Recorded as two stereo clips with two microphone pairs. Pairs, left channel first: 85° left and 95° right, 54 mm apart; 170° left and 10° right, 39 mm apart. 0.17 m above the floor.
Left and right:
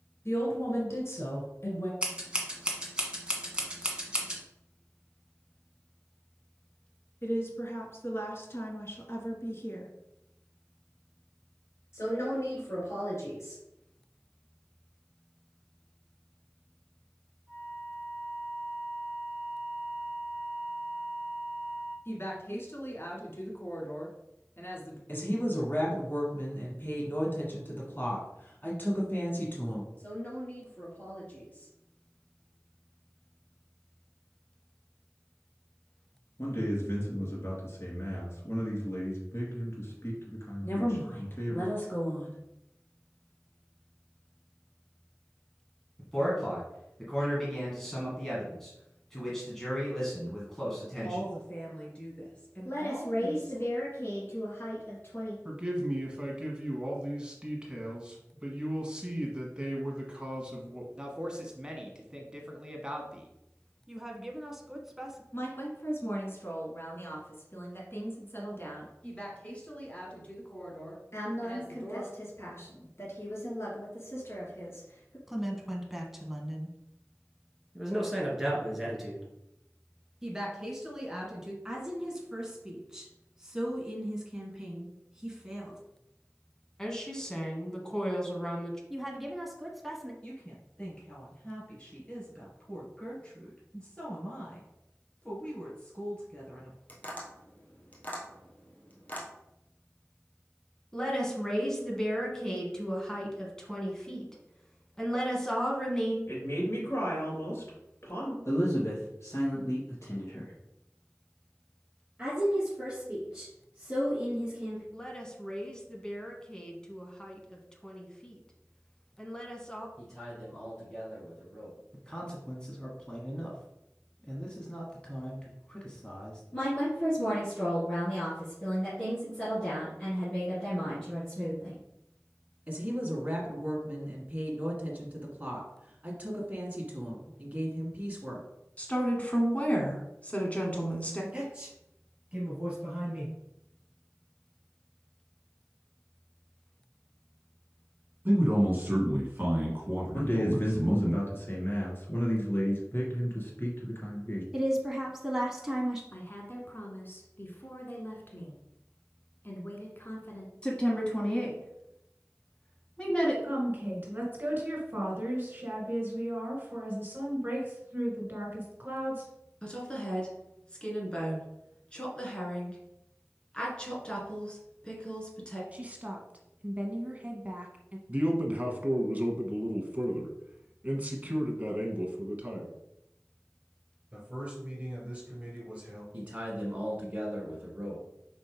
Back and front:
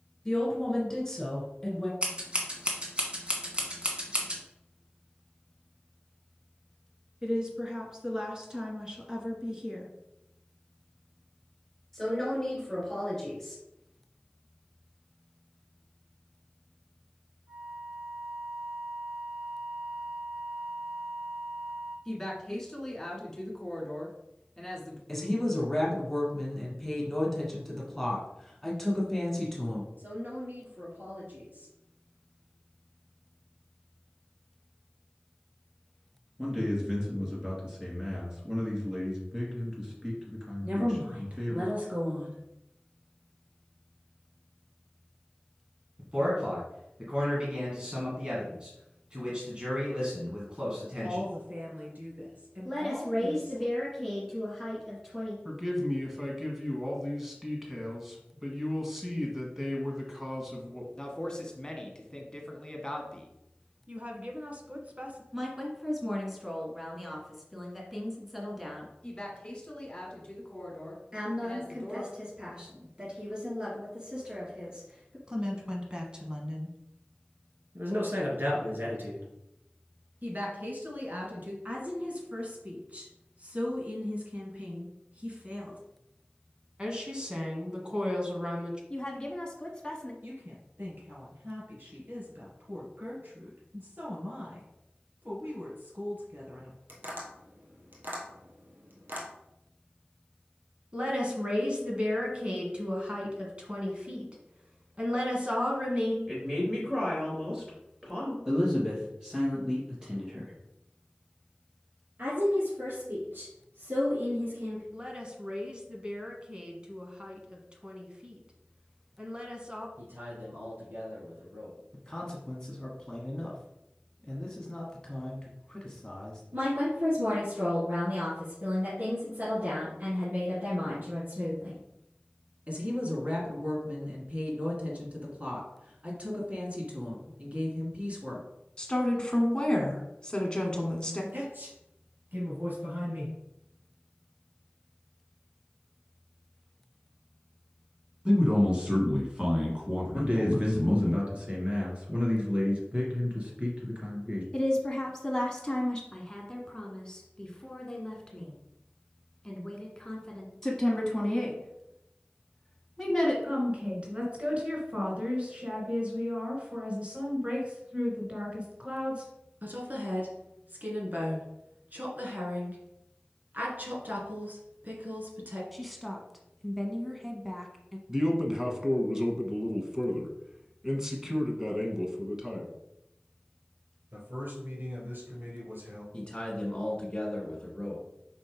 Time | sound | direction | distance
0.2 | a woman speaking | 95° left | 2 m
2.0 | scissors | 40° right | 1.5 m
7.2 | a woman speaking | 60° left | 1.7 m
11.9 | a woman speaking | 90° left | 3 m
17.5 | a flute | straight ahead | 3.5 m
22.1 | a woman speaking | 95° left | 1.7 m
25.1 | a woman speaking | 90° left | 2.0 m
30.0 | a woman speaking | 20° left | 4 m
36.4 | a man speaking | 65° left | 2.5 m
40.6 | a woman speaking | 40° left | 3 m
46.0 | a man speaking | 10° left | 1.6 m
51.0 | a woman speaking | 20° left | 3 m
52.6 | a woman speaking | 75° left | 1.7 m
55.5 | a man speaking | 75° right | 1.4 m
61.0 | a man speaking | 150° right | 1.1 m
63.9 | a woman speaking | 20° right | 1.2 m
65.3 | a woman speaking | 75° left | 1.8 m
69.0 | a woman speaking | 115° left | 1.6 m
71.1 | a woman speaking | 55° left | 2.5 m
75.3 | a woman speaking | 20° right | 1.0 m
77.8 | a man speaking | 15° right | 2.5 m
80.2 | a woman speaking | 20° right | 2 m
81.7 | a woman speaking | 25° right | 1.9 m
86.8 | a woman speaking | 15° left | 1.4 m
88.9 | a woman speaking | straight behind | 1.0 m
90.2 | a woman speaking | 10° left | 4 m
96.9 | tapping | 25° left | 1.6 m
100.9 | a woman speaking | 10° left | 1.7 m
106.3 | a woman speaking | 55° left | 3 m
108.5 | a man speaking | 50° left | 2.5 m
112.2 | a woman speaking | 25° right | 3 m
114.9 | a woman speaking | 20° left | 1.2 m
120.0 | a man speaking | 5° left | 3 m
121.9 | a man speaking | 125° left | 1.2 m
126.5 | a woman speaking | 5° left | 2.5 m
132.7 | a woman speaking | 45° right | 1.8 m
138.8 | a woman speaking | 120° left | 1.4 m
141.3 | a man speaking | 35° right | 3.5 m
148.2 | a man speaking | 65° right | 2.5 m
150.1 | a man speaking | 45° left | 2.5 m
154.5 | a woman speaking | 150° right | 1.0 m
156.1 | a woman speaking | 110° left | 1.4 m
160.6 | a woman speaking | 105° left | 1.3 m
163.4 | a woman speaking | 60° right | 2 m
169.6 | a woman speaking | 15° left | 1.9 m
175.7 | a woman speaking | 95° right | 1.1 m
178.1 | a man speaking | 75° right | 1.1 m
184.1 | a man speaking | 30° right | 3 m
186.1 | a man speaking | 145° right | 1.4 m